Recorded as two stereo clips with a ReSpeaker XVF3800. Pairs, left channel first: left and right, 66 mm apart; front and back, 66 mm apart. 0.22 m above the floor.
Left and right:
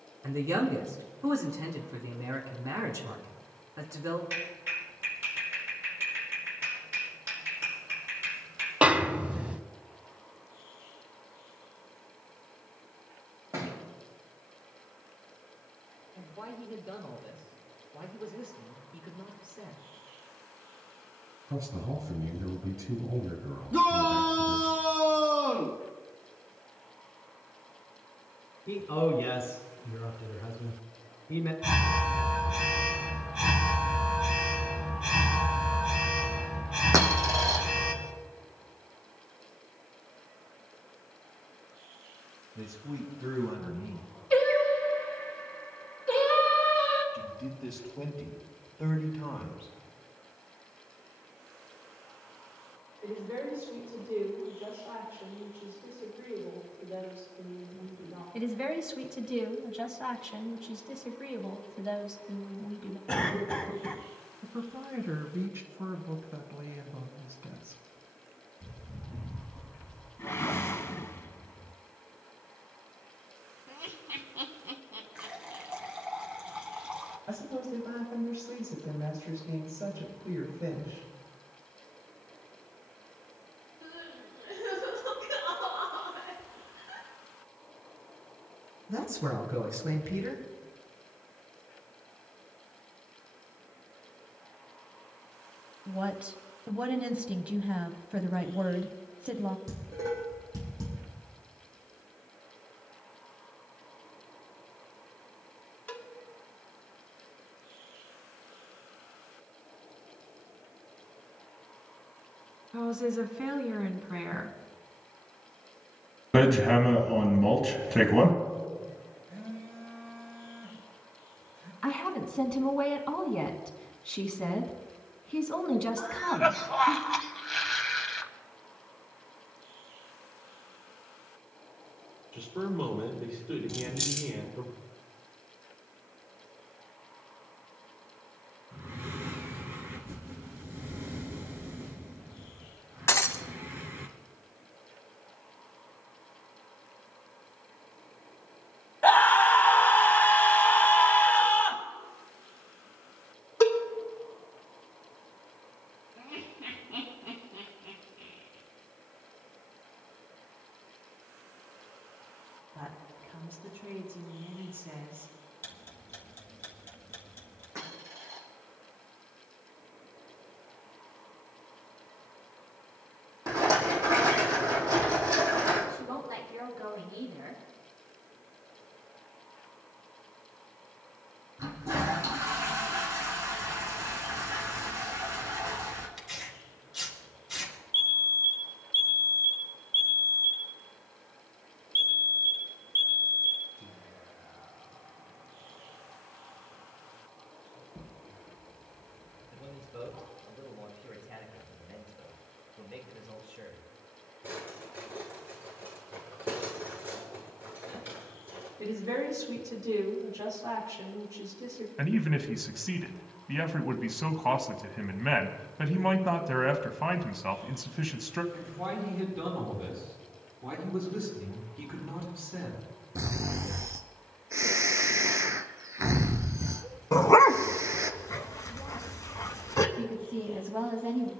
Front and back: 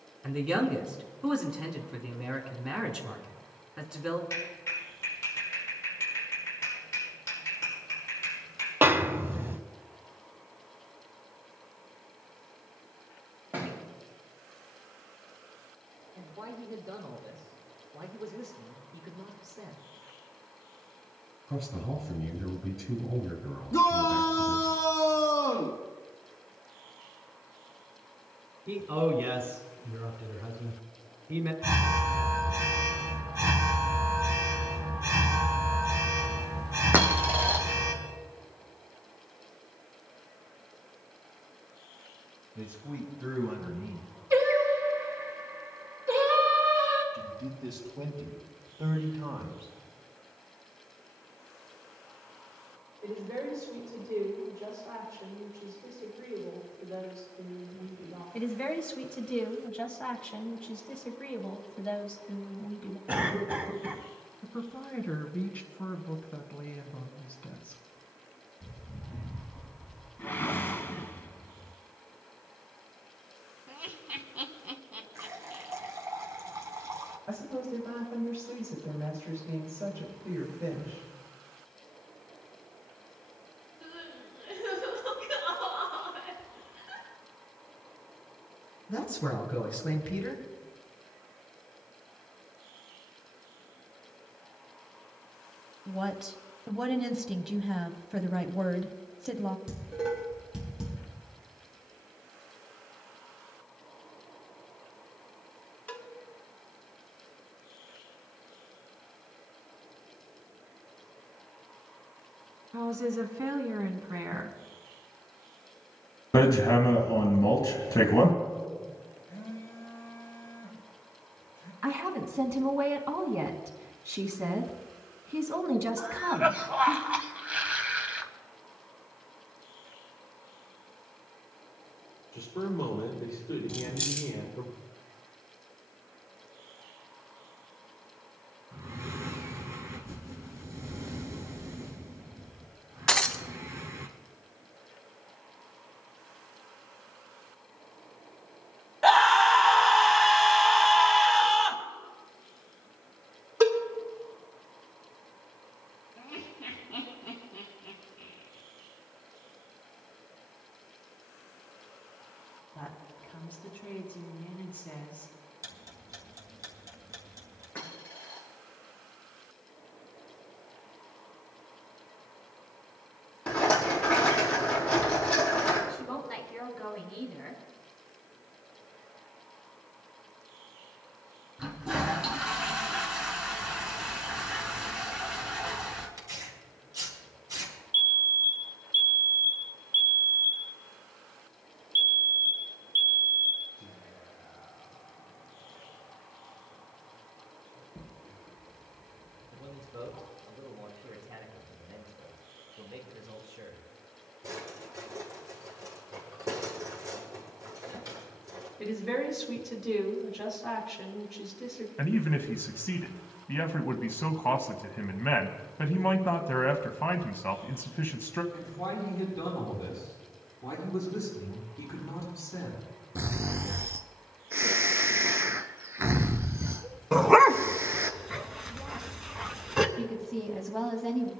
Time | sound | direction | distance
0.2 | a man speaking | 100° right | 2.5 m
4.3 | a clap | 45° right | 6 m
8.8 | a snare drum | 145° right | 0.5 m
13.5 | a thud | 120° right | 5.5 m
16.1 | a man speaking | 155° right | 4.5 m
21.5 | a man speaking | 90° right | 5 m
23.7 | a shout | 30° right | 2.5 m
28.7 | a man speaking | 135° left | 4 m
31.6 | an alarm | 160° right | 2.5 m
36.9 | a dropped coin | 120° right | 2 m
42.5 | a man speaking | 110° right | 5.5 m
44.3 | singing | 160° left | 3 m
47.1 | a man speaking | 170° left | 4 m
53.0 | a woman speaking | 145° right | 7 m
58.3 | a woman speaking | 35° right | 1.2 m
63.1 | a cough | 145° left | 1.8 m
64.4 | a woman speaking | 60° right | 1.7 m
68.6 | footsteps | 55° right | 6.5 m
70.2 | a whoosh | 50° left | 0.6 m
73.7 | laughter | 125° right | 1.3 m
75.2 | a running tap | 160° right | 1.1 m
77.3 | a woman speaking | 130° right | 8 m
83.8 | crying | 105° right | 4.5 m
88.9 | a man speaking | 65° right | 4 m
95.9 | a woman speaking | 105° right | 1.0 m
99.7 | dishes clattering | 100° right | 5.5 m
105.9 | a cowbell | 45° left | 0.9 m
112.7 | a woman speaking | 165° right | 1.7 m
116.3 | hammering | 5° right | 2.5 m
119.3 | a phone buzzing | 50° right | 5.5 m
121.8 | a woman speaking | 160° left | 2.0 m
126.0 | a cough | 175° left | 1.0 m
132.3 | a man speaking | 30° right | 5 m
133.7 | keys jangling | 30° left | 0.6 m
138.7 | breathing | 140° right | 1.4 m
143.1 | breaking glass | 75° left | 0.7 m
149.0 | a scream | 95° left | 1.0 m
153.6 | a cowbell | 135° left | 2.5 m
156.2 | laughter | 50° right | 2.5 m
162.7 | a woman speaking | 55° right | 2 m
165.6 | ticking | 145° left | 1.9 m
167.8 | a dropped coin | 60° right | 8 m
173.5 | a rattle | 70° right | 4.5 m
175.9 | a woman speaking | 80° right | 4.5 m
181.6 | a toilet flushing | 100° right | 2.5 m
186.2 | tearing paper | 175° right | 3.5 m
187.9 | a fire alarm | 125° right | 4.5 m
193.8 | whispering | 55° right | 1.6 m
199.5 | a man speaking | 160° right | 4.5 m
204.4 | a drawer | 145° right | 7 m
208.8 | a woman speaking | 90° right | 4 m
212.0 | a man speaking | 10° right | 1.2 m
218.5 | a man speaking | 35° right | 7.5 m
223.2 | snoring | 125° right | 0.6 m
227.1 | a dog barking | 100° left | 0.8 m
230.0 | a woman speaking | 85° right | 1.7 m